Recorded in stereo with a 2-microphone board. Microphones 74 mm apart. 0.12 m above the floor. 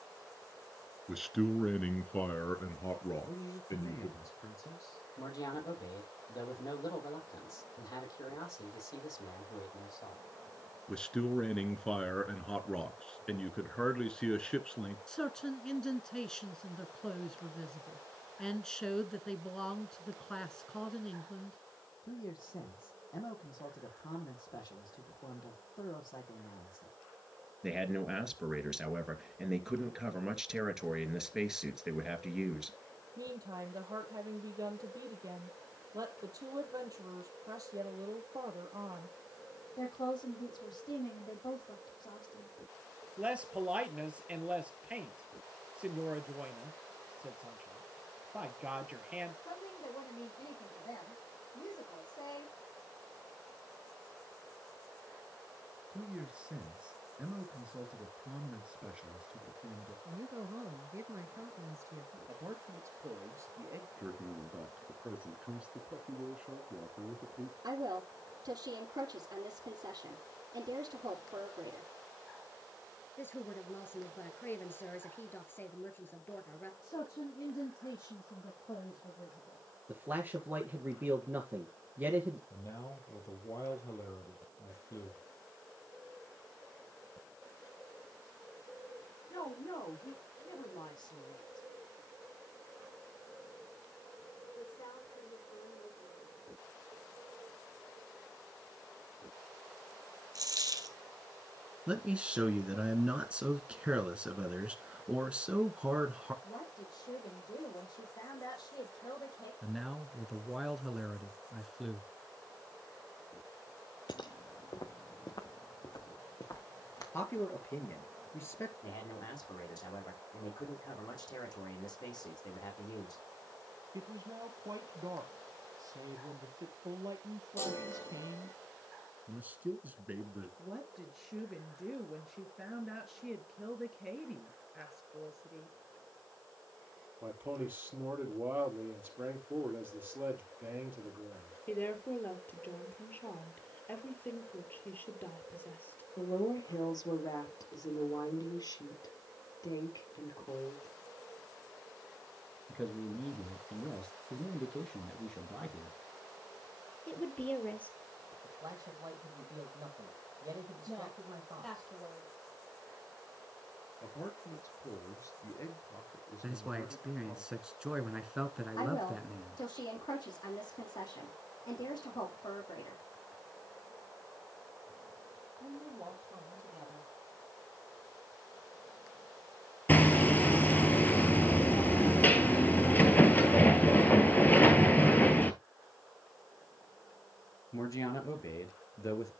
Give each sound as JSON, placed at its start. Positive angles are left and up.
{"t": 1.1, "sound": "a man speaking", "side_deg": -5, "distance_m": 1.2}
{"t": 3.3, "sound": "a woman speaking", "side_deg": 45, "distance_m": 2.0}
{"t": 5.2, "sound": "a man speaking", "side_deg": 65, "distance_m": 5.5}
{"t": 10.9, "sound": "a man speaking", "side_deg": 10, "distance_m": 1.2}
{"t": 15.1, "sound": "a man speaking", "side_deg": 10, "distance_m": 1.2}
{"t": 22.0, "sound": "a man speaking", "side_deg": 65, "distance_m": 4.5}
{"t": 27.6, "sound": "a man speaking", "side_deg": -10, "distance_m": 2.0}
{"t": 33.2, "sound": "a woman speaking", "side_deg": -55, "distance_m": 3.0}
{"t": 39.8, "sound": "a woman speaking", "side_deg": 75, "distance_m": 5.0}
{"t": 43.2, "sound": "a man speaking", "side_deg": -15, "distance_m": 2.0}
{"t": 49.5, "sound": "a woman speaking", "side_deg": 80, "distance_m": 6.5}
{"t": 55.9, "sound": "a man speaking", "side_deg": -15, "distance_m": 2.0}
{"t": 60.0, "sound": "a woman speaking", "side_deg": -40, "distance_m": 2.0}
{"t": 62.3, "sound": "a man speaking", "side_deg": -45, "distance_m": 2.5}
{"t": 64.0, "sound": "a man speaking", "side_deg": -15, "distance_m": 1.8}
{"t": 67.6, "sound": "a woman speaking", "side_deg": -65, "distance_m": 3.5}
{"t": 73.2, "sound": "a woman speaking", "side_deg": 30, "distance_m": 1.8}
{"t": 76.8, "sound": "a man speaking", "side_deg": 60, "distance_m": 4.0}
{"t": 79.9, "sound": "a man speaking", "side_deg": -30, "distance_m": 1.9}
{"t": 82.5, "sound": "a man speaking", "side_deg": 40, "distance_m": 2.5}
{"t": 89.3, "sound": "a woman speaking", "side_deg": 75, "distance_m": 6.0}
{"t": 94.5, "sound": "a woman speaking", "side_deg": 75, "distance_m": 8.0}
{"t": 100.3, "sound": "a dropped coin", "side_deg": -60, "distance_m": 1.4}
{"t": 101.9, "sound": "a man speaking", "side_deg": -15, "distance_m": 1.5}
{"t": 106.4, "sound": "a woman speaking", "side_deg": 70, "distance_m": 6.0}
{"t": 109.6, "sound": "a man speaking", "side_deg": 0, "distance_m": 1.2}
{"t": 114.1, "sound": "footsteps", "side_deg": 75, "distance_m": 0.9}
{"t": 117.1, "sound": "a man speaking", "side_deg": 35, "distance_m": 3.0}
{"t": 118.8, "sound": "a man speaking", "side_deg": 70, "distance_m": 5.5}
{"t": 123.9, "sound": "a man speaking", "side_deg": -60, "distance_m": 3.0}
{"t": 127.6, "sound": "a chime", "side_deg": 35, "distance_m": 1.5}
{"t": 129.3, "sound": "a man speaking", "side_deg": -25, "distance_m": 1.5}
{"t": 130.6, "sound": "a woman speaking", "side_deg": 0, "distance_m": 2.5}
{"t": 137.2, "sound": "a man speaking", "side_deg": -25, "distance_m": 4.0}
{"t": 141.7, "sound": "a woman speaking", "side_deg": 25, "distance_m": 3.0}
{"t": 146.2, "sound": "a woman speaking", "side_deg": 60, "distance_m": 3.5}
{"t": 152.7, "sound": "a man speaking", "side_deg": 10, "distance_m": 2.0}
{"t": 157.1, "sound": "a woman speaking", "side_deg": 20, "distance_m": 2.5}
{"t": 158.4, "sound": "a man speaking", "side_deg": -60, "distance_m": 3.5}
{"t": 160.9, "sound": "a woman speaking", "side_deg": 10, "distance_m": 3.0}
{"t": 164.0, "sound": "a man speaking", "side_deg": 45, "distance_m": 2.5}
{"t": 166.4, "sound": "a man speaking", "side_deg": -10, "distance_m": 1.3}
{"t": 168.8, "sound": "a woman speaking", "side_deg": 80, "distance_m": 7.0}
{"t": 175.6, "sound": "a woman speaking", "side_deg": -20, "distance_m": 4.0}
{"t": 179.9, "sound": "hammering", "side_deg": 25, "distance_m": 1.2}
{"t": 187.7, "sound": "a man speaking", "side_deg": 50, "distance_m": 2.0}